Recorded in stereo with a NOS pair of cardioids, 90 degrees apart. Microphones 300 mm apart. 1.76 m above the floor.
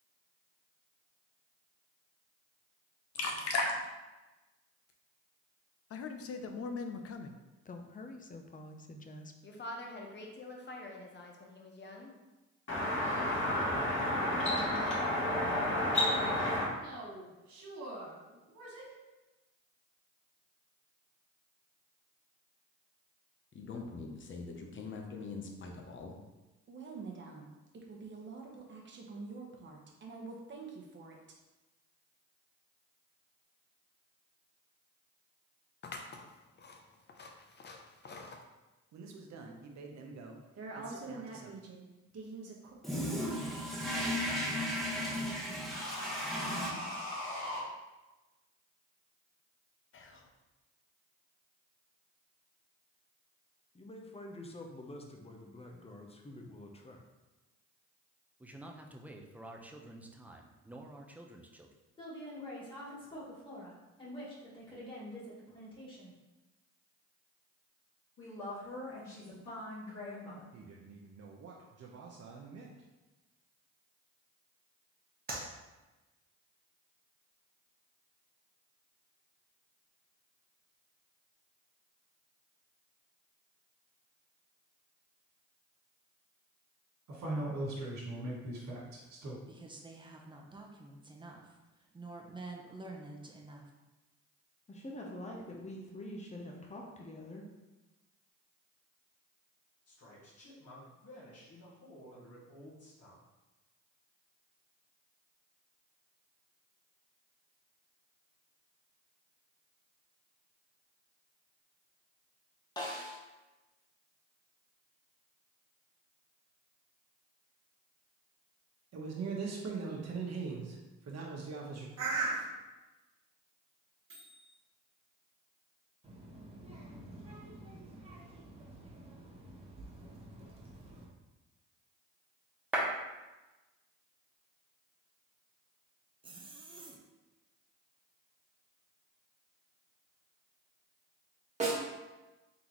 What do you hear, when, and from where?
3.1 s dripping: 55° left, 0.7 m
5.9 s a man speaking: 50° left, 0.5 m
7.7 s a woman speaking: 25° left, 0.5 m
9.4 s a woman speaking: 35° left, 1.0 m
12.7 s a doorbell: 40° left, 1.5 m
16.8 s a woman speaking: 65° right, 1.8 m
23.5 s a man speaking: 40° left, 0.7 m
26.7 s a woman speaking: 40° right, 1.0 m
35.8 s scissors: 35° left, 0.5 m
38.9 s a man speaking: 65° right, 0.9 m
40.6 s a woman speaking: 50° right, 1.2 m
42.8 s a toilet flushing: straight ahead, 1.0 m
45.7 s sawing: 65° left, 1.8 m
49.9 s whispering: 45° left, 0.7 m
53.8 s a man speaking: 20° left, 0.7 m
58.4 s a man speaking: 5° right, 0.6 m
62.0 s a woman speaking: 15° left, 1.8 m
68.2 s a woman speaking: 60° left, 1.8 m
70.5 s a man speaking: 55° right, 0.7 m
75.3 s a clap: 30° right, 1.1 m
87.1 s a man speaking: 65° right, 1.9 m
89.5 s a woman speaking: 15° right, 0.8 m
94.7 s a woman speaking: 25° left, 0.7 m
99.9 s a man speaking: 55° left, 1.4 m
112.8 s a snare drum: 15° left, 1.0 m
118.9 s a man speaking: 60° right, 1.2 m
122.0 s a bird: 60° right, 1.1 m
124.1 s a microwave: 45° right, 1.7 m
126.0 s a child speaking: 20° right, 1.6 m
132.7 s a clap: 5° right, 1.3 m
136.2 s a zipper: 15° right, 0.6 m
141.6 s a snare drum: 25° right, 1.4 m